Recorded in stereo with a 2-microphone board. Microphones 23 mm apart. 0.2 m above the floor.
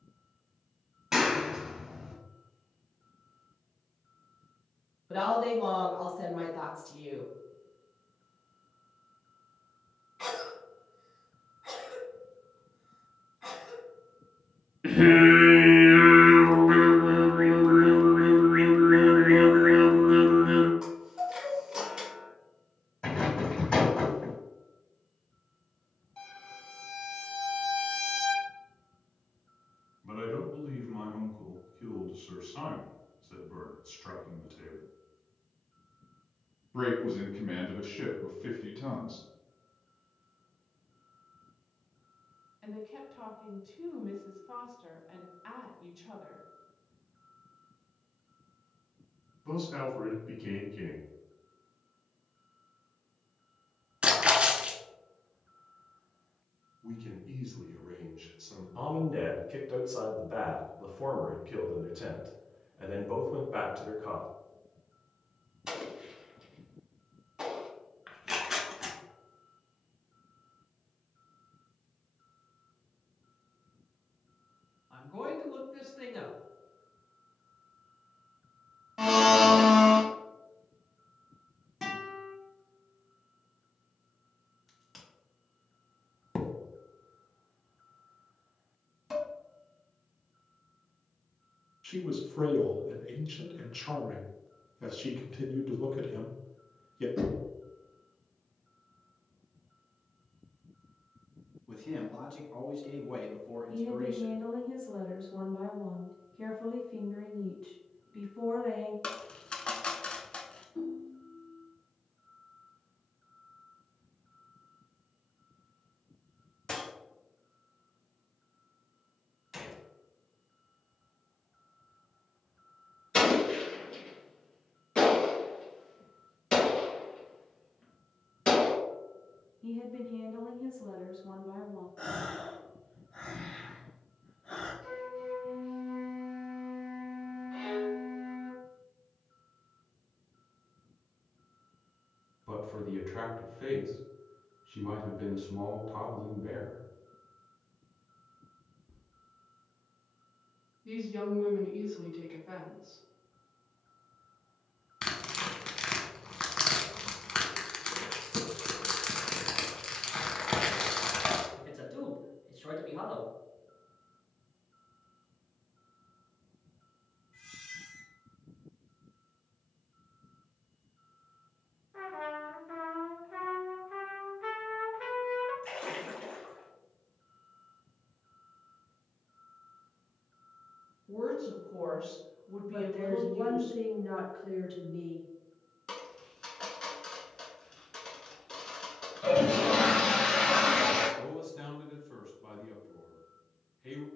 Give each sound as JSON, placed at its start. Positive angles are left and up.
{"t": 1.1, "sound": "a clap", "side_deg": -25, "distance_m": 1.3}
{"t": 5.1, "sound": "a woman speaking", "side_deg": 20, "distance_m": 1.0}
{"t": 10.2, "sound": "a cough", "side_deg": 5, "distance_m": 1.8}
{"t": 14.8, "sound": "singing", "side_deg": -40, "distance_m": 0.7}
{"t": 20.8, "sound": "a chime", "side_deg": -30, "distance_m": 1.1}
{"t": 23.0, "sound": "a rattle", "side_deg": 45, "distance_m": 1.9}
{"t": 26.2, "sound": "a violin", "side_deg": 35, "distance_m": 1.1}
{"t": 30.0, "sound": "a man speaking", "side_deg": 35, "distance_m": 1.9}
{"t": 36.7, "sound": "a man speaking", "side_deg": 30, "distance_m": 1.1}
{"t": 42.6, "sound": "a woman speaking", "side_deg": -10, "distance_m": 1.0}
{"t": 49.4, "sound": "a man speaking", "side_deg": -10, "distance_m": 1.5}
{"t": 54.0, "sound": "a splash", "side_deg": -70, "distance_m": 0.6}
{"t": 56.8, "sound": "a man speaking", "side_deg": -20, "distance_m": 1.4}
{"t": 58.8, "sound": "a man speaking", "side_deg": -15, "distance_m": 1.2}
{"t": 65.7, "sound": "an explosion", "side_deg": -30, "distance_m": 1.0}
{"t": 68.1, "sound": "tearing paper", "side_deg": -20, "distance_m": 0.8}
{"t": 74.9, "sound": "a woman speaking", "side_deg": 15, "distance_m": 1.5}
{"t": 79.0, "sound": "a blender", "side_deg": -20, "distance_m": 0.6}
{"t": 81.8, "sound": "a guitar", "side_deg": -5, "distance_m": 1.4}
{"t": 84.7, "sound": "a crack", "side_deg": -5, "distance_m": 1.3}
{"t": 86.3, "sound": "a thud", "side_deg": 10, "distance_m": 0.6}
{"t": 89.1, "sound": "dishes clattering", "side_deg": -5, "distance_m": 0.9}
{"t": 91.8, "sound": "a man speaking", "side_deg": 10, "distance_m": 1.2}
{"t": 97.2, "sound": "knocking", "side_deg": -10, "distance_m": 2.0}
{"t": 101.7, "sound": "a man speaking", "side_deg": 35, "distance_m": 1.5}
{"t": 103.7, "sound": "a woman speaking", "side_deg": 30, "distance_m": 1.6}
{"t": 109.0, "sound": "a dropped coin", "side_deg": 55, "distance_m": 0.5}
{"t": 110.8, "sound": "a ringtone", "side_deg": 60, "distance_m": 1.9}
{"t": 116.7, "sound": "a dropped coin", "side_deg": 45, "distance_m": 1.8}
{"t": 119.5, "sound": "a gunshot", "side_deg": -15, "distance_m": 0.5}
{"t": 123.1, "sound": "an explosion", "side_deg": 45, "distance_m": 1.9}
{"t": 129.6, "sound": "a woman speaking", "side_deg": 40, "distance_m": 1.3}
{"t": 132.0, "sound": "a gasp", "side_deg": 55, "distance_m": 0.9}
{"t": 134.8, "sound": "a flute", "side_deg": -15, "distance_m": 1.6}
{"t": 137.5, "sound": "a violin", "side_deg": 45, "distance_m": 1.3}
{"t": 142.5, "sound": "a man speaking", "side_deg": -20, "distance_m": 1.7}
{"t": 148.9, "sound": "a squeak", "side_deg": -25, "distance_m": 0.7}
{"t": 150.8, "sound": "a woman speaking", "side_deg": 15, "distance_m": 1.6}
{"t": 155.0, "sound": "tearing paper", "side_deg": 40, "distance_m": 0.6}
{"t": 161.6, "sound": "a man speaking", "side_deg": 10, "distance_m": 1.6}
{"t": 167.3, "sound": "a squeak", "side_deg": 65, "distance_m": 1.9}
{"t": 171.9, "sound": "a trumpet", "side_deg": -30, "distance_m": 1.0}
{"t": 175.6, "sound": "a splash", "side_deg": 85, "distance_m": 1.1}
{"t": 181.1, "sound": "a woman speaking", "side_deg": 20, "distance_m": 1.1}
{"t": 182.7, "sound": "a woman speaking", "side_deg": -10, "distance_m": 1.2}
{"t": 185.9, "sound": "a dropped coin", "side_deg": 40, "distance_m": 1.0}
{"t": 189.2, "sound": "a toilet flushing", "side_deg": 80, "distance_m": 1.7}
{"t": 191.2, "sound": "a man speaking", "side_deg": 0, "distance_m": 1.1}